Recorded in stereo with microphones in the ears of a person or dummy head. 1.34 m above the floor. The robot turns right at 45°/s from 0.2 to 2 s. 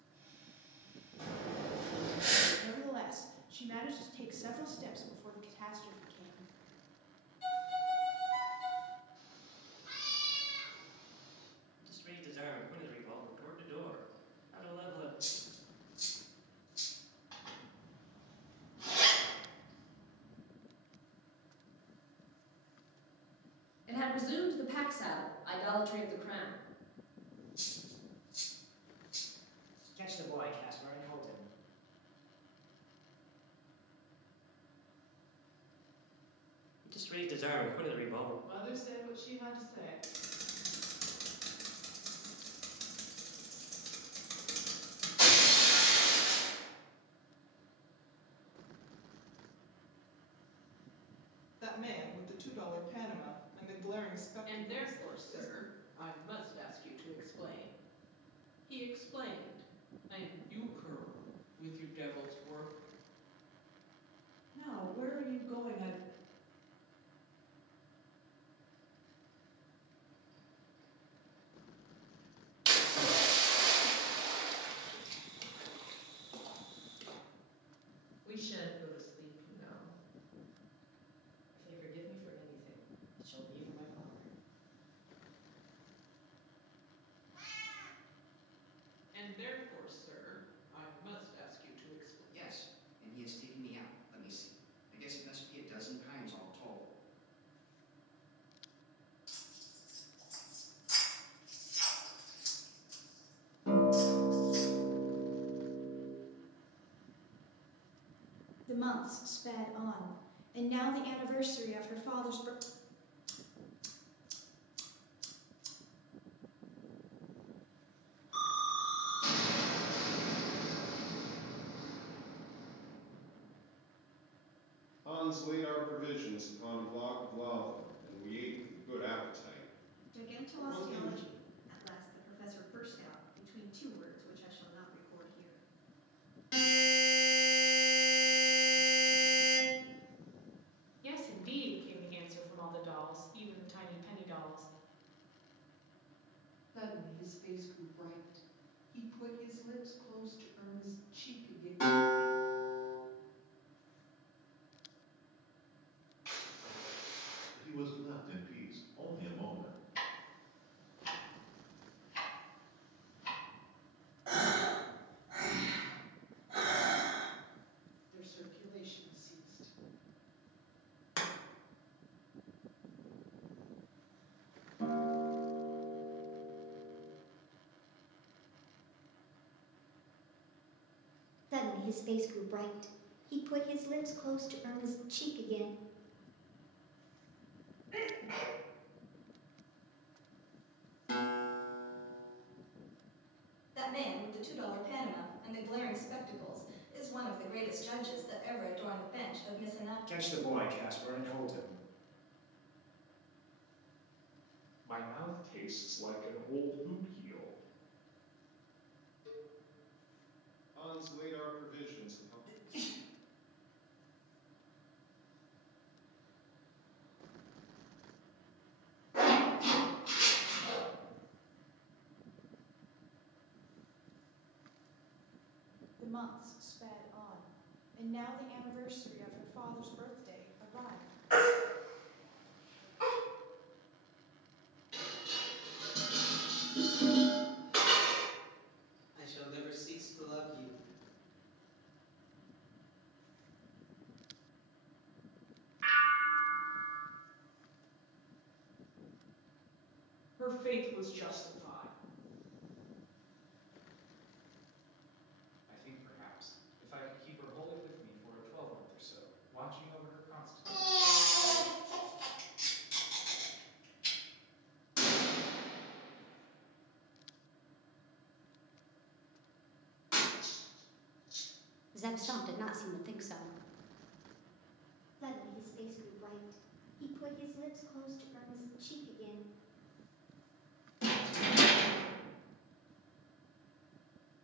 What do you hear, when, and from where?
1.2 s breathing: 145° left, 0.9 m; by 2.5 s straight behind, 0.9 m
2.6 s a woman speaking: 30° right (ahead or behind), 0.5 m
7.4 s a violin: 25° left (ahead or behind), 0.9 m
9.2 s a cat meowing: 65° left (ahead or behind), 1.4 m
11.8 s a man speaking: 65° right (ahead or behind), 0.8 m
15.2 s a dropped coin: 40° left (ahead or behind), 1.4 m
17.3 s a zipper: 25° left (ahead or behind), 1.6 m
23.9 s a woman speaking: 35° left (ahead or behind), 0.9 m
27.6 s a dropped coin: 50° left (ahead or behind), 1.3 m
30.0 s a man speaking: 50° left (ahead or behind), 1.3 m
36.9 s a man speaking: 70° left (ahead or behind), 0.6 m
38.4 s a woman speaking: 75° left (ahead or behind), 1.3 m
40.0 s typing on a keyboard: 10° right (ahead or behind), 0.8 m
45.2 s breaking glass: 60° left (ahead or behind), 1.4 m
51.6 s a woman speaking: 70° left (ahead or behind), 0.9 m
54.5 s a woman speaking: 70° left (ahead or behind), 1.3 m
60.5 s a woman speaking: 40° left (ahead or behind), 1.0 m
64.5 s a woman speaking: 40° left (ahead or behind), 1.5 m
72.7 s a splash: 35° right (ahead or behind), 0.5 m
78.2 s a woman speaking: 35° left (ahead or behind), 1.3 m
81.5 s a man speaking: 15° right (ahead or behind), 0.8 m
87.3 s a cat meowing: 30° left (ahead or behind), 1.4 m
89.1 s a woman speaking: 45° left (ahead or behind), 1.4 m
92.3 s a man speaking: 80° left, 1.5 m
99.3 s tearing paper: 80° left, 1.8 m
103.7 s a guitar: 75° left (ahead or behind), 1.3 m
108.7 s a woman speaking: 50° left (ahead or behind), 0.6 m
112.6 s ticking: 55° right (ahead or behind), 0.7 m
118.3 s an explosion: 60° left (ahead or behind), 1.1 m
125.0 s a man speaking: 30° left (ahead or behind), 0.6 m
130.1 s a woman speaking: 65° left (ahead or behind), 0.9 m
136.5 s a buzzer: 65° left (ahead or behind), 0.9 m
141.0 s a woman speaking: 70° left (ahead or behind), 1.0 m
146.7 s a woman speaking: 80° left, 1.8 m
151.8 s a guitar: 55° left (ahead or behind), 1.7 m
156.2 s a splash: 20° left (ahead or behind), 1.8 m
157.6 s a man speaking: 40° left (ahead or behind), 0.8 m
159.9 s ticking: 35° left (ahead or behind), 0.9 m
164.3 s a gasp: 20° right (ahead or behind), 0.7 m
168.1 s a woman speaking: 75° left (ahead or behind), 1.7 m
171.2 s chopping: 65° left (ahead or behind), 0.6 m
174.8 s a guitar: 30° left (ahead or behind), 0.7 m
181.5 s a woman speaking: 35° right (ahead or behind), 0.5 m
187.9 s a sneeze: 15° left (ahead or behind), 0.8 m
191.1 s a guitar: 40° left (ahead or behind), 0.6 m
193.8 s a woman speaking: 65° left (ahead or behind), 1.9 m
200.1 s a man speaking: 30° left (ahead or behind), 0.9 m
204.8 s a man speaking: 70° left (ahead or behind), 0.7 m
209.2 s a cowbell: 60° left (ahead or behind), 0.9 m
210.8 s a man speaking: 50° left (ahead or behind), 1.2 m
212.5 s a sneeze: 45° left (ahead or behind), 0.6 m
219.1 s a zipper: 50° left (ahead or behind), 1.7 m
226.0 s a woman speaking: 20° right (ahead or behind), 0.6 m
231.3 s a baby crying: 50° left (ahead or behind), 1.4 m
234.9 s dishes clattering: 10° left (ahead or behind), 1.5 m
239.2 s a man speaking: 35° left (ahead or behind), 1.8 m
245.8 s a bell: 65° right (ahead or behind), 0.7 m
250.4 s a woman speaking: 65° left (ahead or behind), 1.0 m
255.7 s a man speaking: 40° left (ahead or behind), 1.6 m
260.6 s a baby crying: 60° left (ahead or behind), 1.7 m
262.4 s tape being pulled: 65° left (ahead or behind), 1.5 m
265.0 s a pop: 75° left (ahead or behind), 1.6 m
270.3 s a dropped coin: 60° left (ahead or behind), 2.0 m
271.9 s a woman speaking: 10° right (ahead or behind), 0.5 m
275.2 s a woman speaking: 85° left, 1.6 m
281.0 s a rattle: 55° left (ahead or behind), 1.0 m